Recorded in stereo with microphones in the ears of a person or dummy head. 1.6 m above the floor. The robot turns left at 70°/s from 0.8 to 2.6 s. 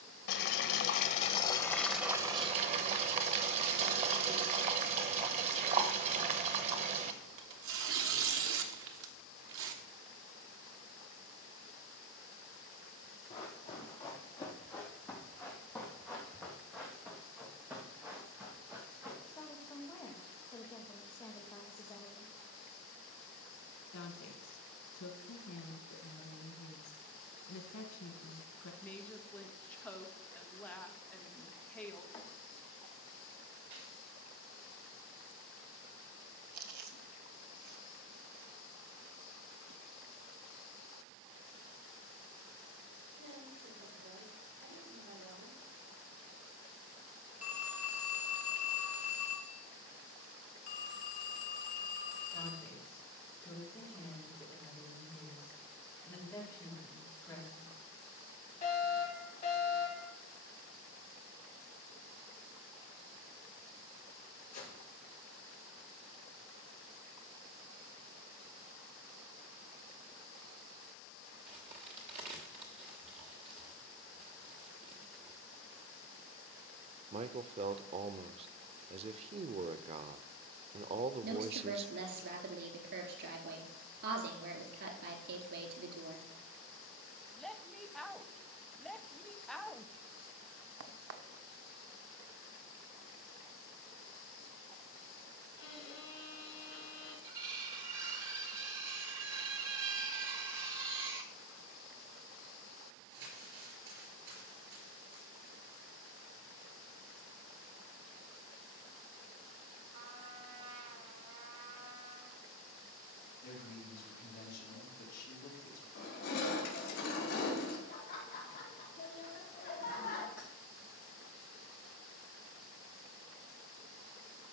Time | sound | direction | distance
0.3 | boiling | 50° left (ahead or behind) | 1.0 m
7.2 | tearing paper | 85° right | 1.2 m
13.3 | running footsteps | 30° left (ahead or behind) | 2 m
19.2 | a woman speaking | 20° left (ahead or behind) | 1.3 m
23.9 | a woman speaking | 85° left | 2 m
28.8 | a woman speaking | 10° left (ahead or behind) | 1.4 m
32.1 | a thud | 25° left (ahead or behind) | 1.5 m
33.7 | a gunshot | 70° right (ahead or behind) | 6 m
36.5 | chewing | 50° right (ahead or behind) | 0.7 m
43.2 | a woman speaking | 80° right | 7 m
47.4 | a phone ringing | centre (ahead or behind) | 2 m
50.6 | a phone ringing | 40° left (ahead or behind) | 0.6 m
52.3 | a woman speaking | 15° left (ahead or behind) | 4 m
58.6 | a fire alarm | 35° left (ahead or behind) | 6 m
64.5 | a whoosh | 45° left (ahead or behind) | 5 m
71.5 | a crack | 25° right (ahead or behind) | 1.2 m
77.1 | a man speaking | 40° right (ahead or behind) | 0.6 m
81.2 | a woman speaking | 70° right (ahead or behind) | 3 m
87.3 | a woman speaking | 5° left (ahead or behind) | 0.7 m
90.8 | a crack | 80° right | 1.2 m
95.6 | a violin | 65° left (ahead or behind) | 3.5 m
97.2 | cutlery clinking | 15° right (ahead or behind) | 0.7 m
103.1 | crumpling | 75° right (ahead or behind) | 5 m
109.9 | a trumpet | 65° right (ahead or behind) | 2.5 m
113.4 | a man speaking | 50° left (ahead or behind) | 3 m
116.0 | crushing | 55° left (ahead or behind) | 3 m
117.9 | laughter | 50° left (ahead or behind) | 3.5 m
120.4 | keys jangling | 5° right (ahead or behind) | 3.5 m